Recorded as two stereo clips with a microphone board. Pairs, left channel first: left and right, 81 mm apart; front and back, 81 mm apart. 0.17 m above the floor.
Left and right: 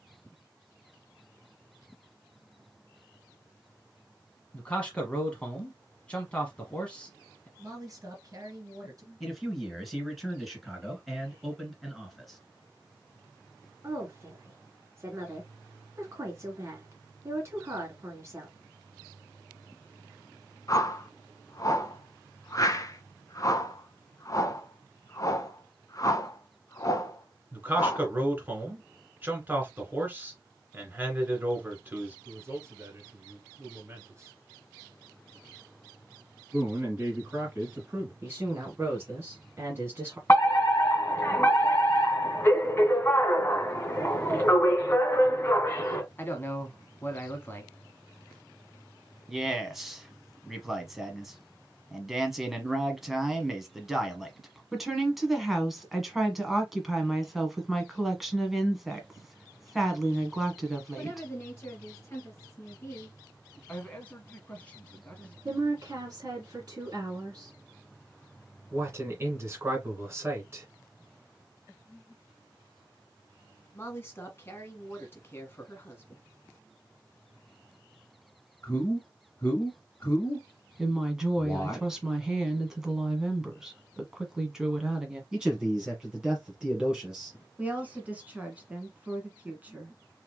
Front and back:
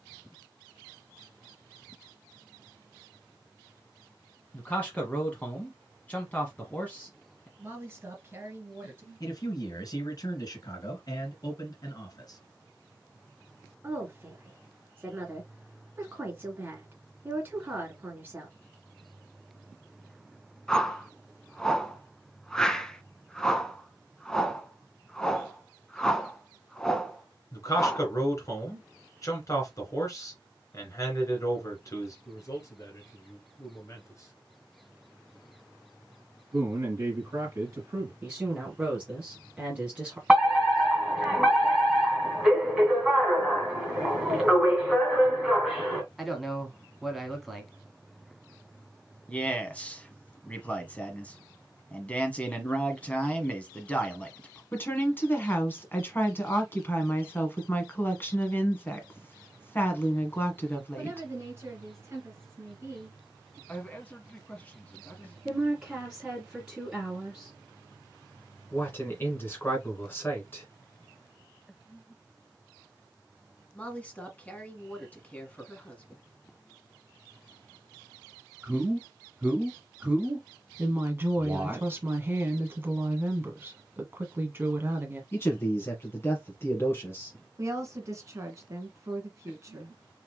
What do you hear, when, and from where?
4.5 s a man speaking: 35° left, 1.2 m
7.6 s a woman speaking: 125° right, 2.5 m
9.2 s a man speaking: straight ahead, 2 m
13.8 s a woman speaking: 125° right, 2 m
20.7 s a whoosh: 80° left, 0.5 m
27.5 s a man speaking: 30° right, 2.5 m
32.2 s a man speaking: 40° right, 1.9 m
36.5 s a man speaking: 150° right, 2.5 m
38.2 s a woman speaking: 120° right, 1.6 m
40.3 s a fire alarm: 105° left, 2.5 m
46.2 s a man speaking: 90° left, 1.4 m
49.3 s a man speaking: 10° right, 1.0 m
54.7 s a woman speaking: 5° right, 1.3 m
61.0 s a woman speaking: 145° left, 1.8 m
63.7 s a man speaking: 40° left, 1.4 m
65.5 s a woman speaking: 115° right, 1.9 m
68.7 s a man speaking: 50° right, 2.0 m
73.7 s a woman speaking: 55° left, 1.3 m
78.6 s a man speaking: 120° left, 1.1 m
80.8 s a woman speaking: 165° right, 1.3 m
85.3 s a man speaking: 20° right, 1.2 m
87.6 s a woman speaking: 150° right, 1.5 m